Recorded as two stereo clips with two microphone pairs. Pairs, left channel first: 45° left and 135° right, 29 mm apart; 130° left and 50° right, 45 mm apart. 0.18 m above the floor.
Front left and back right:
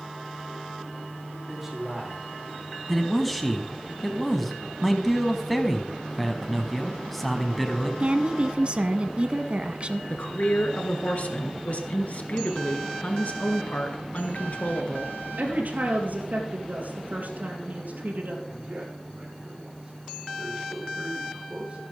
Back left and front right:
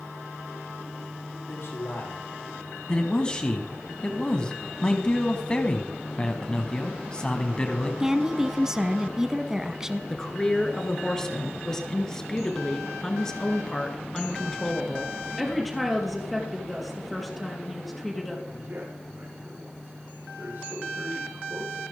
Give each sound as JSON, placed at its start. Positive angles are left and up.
{"t": 1.5, "sound": "a man speaking", "azimuth_deg": 145, "distance_m": 8.5}
{"t": 2.9, "sound": "a man speaking", "azimuth_deg": 120, "distance_m": 1.4}
{"t": 8.0, "sound": "a woman speaking", "azimuth_deg": -120, "distance_m": 1.2}
{"t": 10.1, "sound": "a woman speaking", "azimuth_deg": 55, "distance_m": 2.5}
{"t": 15.4, "sound": "a woman speaking", "azimuth_deg": -140, "distance_m": 5.0}
{"t": 18.5, "sound": "a man speaking", "azimuth_deg": -80, "distance_m": 8.5}